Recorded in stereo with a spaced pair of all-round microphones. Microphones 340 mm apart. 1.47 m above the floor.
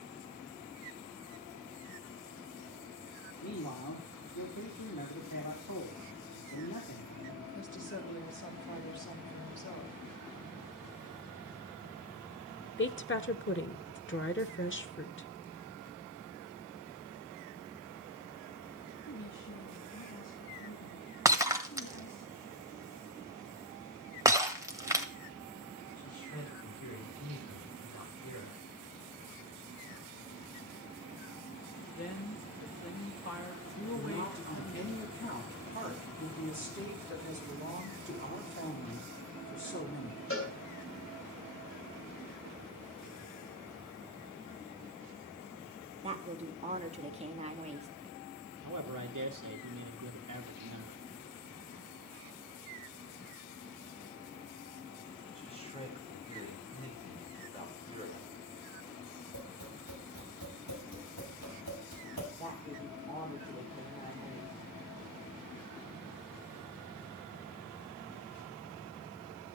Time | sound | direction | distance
3.4 | a man speaking | 85° left | 3.5 m
7.5 | a woman speaking | 55° left (ahead or behind) | 4.5 m
12.8 | a woman speaking | 35° left (ahead or behind) | 0.9 m
19.0 | a woman speaking | 65° left (ahead or behind) | 3 m
21.2 | breaking glass | 10° right (ahead or behind) | 1.4 m
26.0 | a man speaking | 85° left | 7.5 m
32.0 | a woman speaking | 45° left (ahead or behind) | 3 m
34.0 | a woman speaking | 35° left (ahead or behind) | 4 m
40.3 | a cowbell | 40° left (ahead or behind) | 4 m
46.0 | a woman speaking | 20° right (ahead or behind) | 2 m
48.6 | a man speaking | 65° right (ahead or behind) | 1.7 m
55.4 | a man speaking | 20° left (ahead or behind) | 7 m
59.3 | tapping | 75° left (ahead or behind) | 6 m
62.4 | a woman speaking | 20° left (ahead or behind) | 5 m